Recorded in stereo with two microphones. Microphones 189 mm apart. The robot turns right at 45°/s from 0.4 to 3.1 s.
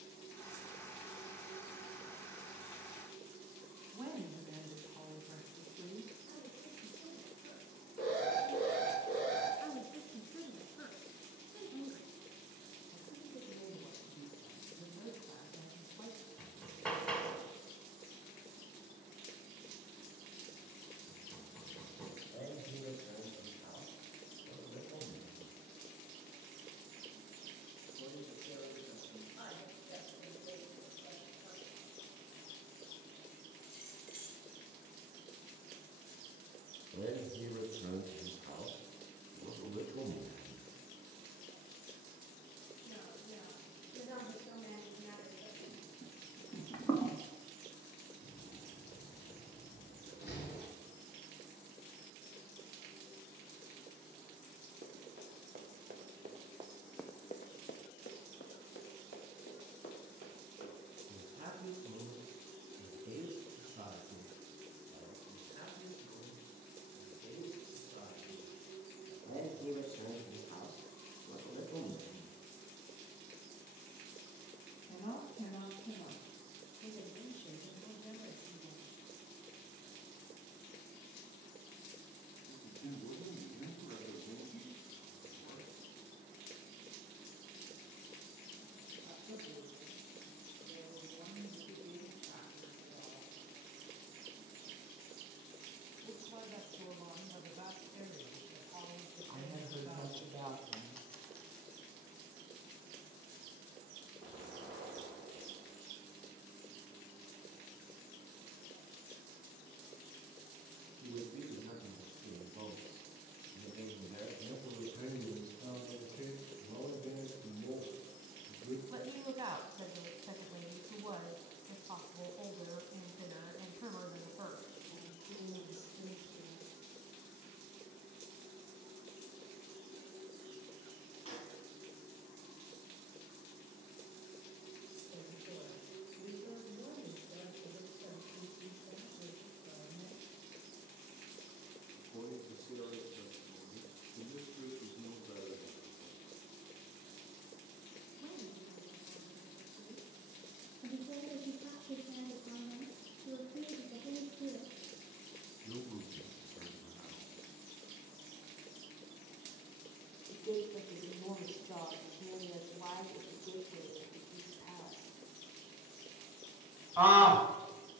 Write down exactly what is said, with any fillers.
When demanded the hall breakfast, please? I would disconsider it first. I'm angry. I couldn't get rid of what to do with that. The third class hasn't quite. And he returned to the house for a little minute. According to Sarah Richardson, I suggest an invasion of special personnel. When he returned to his house, he was a little man. No, no. The zombie snowman is not a person. His happiest moment is days of society. His happiest moment is days of society. When he returned to his house, he was a little man. Cannot, cannot, cannot. His inventions and how generous he was. It wasn't the Emperor who built these, of course. Absolutely. There was one mitigating factor in it all. Multiply that shoreline by the vast area which had hollowed the I had heard much about him. He was really nothing but stealing votes, and it made him very... The Emperor's hanging was found on the Cape well advanced in molding. A good... Let me look out, said the second lady, who was, if possible, older and thinner and primmer than the first. Oh, how old and skinny he was. thirty-four. Because what is done to look completely savage is hardness. According to Sarah's testimony, the mistress was no better than her hostess. When demanded the hall breakfast, please? Because as she clapped his hand upon them, to recruit of the Holy Spirit. No movement disturbed them at all. The gape of his enormous jaws was nearly as wide as the gateway of the East Palace. Ah!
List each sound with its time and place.
3.9 s a woman speaking: 10° right (ahead or behind), 1.0 m
6.3 s a woman speaking: 35° right (ahead or behind), 1.8 m
8.0 s an alarm: 50° left (ahead or behind), 3.5 m
9.6 s a woman speaking: 15° left (ahead or behind), 1.5 m
12.9 s a woman speaking: 30° left (ahead or behind), 2 m
16.4 s hammering: 5° left (ahead or behind), 0.8 m
22.3 s a man speaking: 65° left (ahead or behind), 3.5 m
27.8 s a man speaking: 10° left (ahead or behind), 2 m
29.4 s a woman speaking: 75° left (ahead or behind), 4 m
33.6 s keys jangling: 55° left (ahead or behind), 2.5 m
36.9 s a man speaking: 45° right (ahead or behind), 1.7 m
42.8 s a woman speaking: 55° left (ahead or behind), 3.5 m
45.6 s footsteps: 70° left (ahead or behind), 2 m; by 47.2 s 5° left (ahead or behind), 2.5 m
48.2 s a door slam: 60° left (ahead or behind), 2 m
54.8 s running footsteps: 55° right (ahead or behind), 3 m; by 61.0 s 75° left (ahead or behind), 4.5 m
61.1 s a man speaking: 45° right (ahead or behind), 1.9 m
65.2 s a man speaking: 50° left (ahead or behind), 3 m
69.2 s a man speaking: 30° left (ahead or behind), 1.5 m
74.8 s a woman speaking: 35° left (ahead or behind), 1.3 m
76.8 s a woman speaking: 10° left (ahead or behind), 1.5 m
82.5 s a man speaking: 60° left (ahead or behind), 2.5 m
89.0 s a woman speaking: 40° right (ahead or behind), 2 m
96.0 s a man speaking: 15° right (ahead or behind), 1.1 m
99.3 s a woman speaking: 25° right (ahead or behind), 1.0 m
100.7 s a dropped coin: 5° left (ahead or behind), 0.9 m
104.2 s an explosion: 25° right (ahead or behind), 3 m
111.0 s a man speaking: 35° right (ahead or behind), 1.8 m
114.4 s a man speaking: 20° right (ahead or behind), 1.7 m
118.9 s a woman speaking: 20° right (ahead or behind), 1.1 m
124.9 s a woman speaking: 35° left (ahead or behind), 2.5 m
131.2 s a gunshot: 35° left (ahead or behind), 1.8 m
135.1 s a woman speaking: 25° right (ahead or behind), 3.5 m
142.0 s a man speaking: 20° left (ahead or behind), 1.4 m
148.2 s a woman speaking: 15° right (ahead or behind), 2 m
150.8 s a woman speaking: 10° left (ahead or behind), 2.5 m
155.6 s a man speaking: 10° left (ahead or behind), 1.3 m
160.3 s a woman speaking: 15° left (ahead or behind), 1.1 m
167.0 s a scream: 10° right (ahead or behind), 1.0 m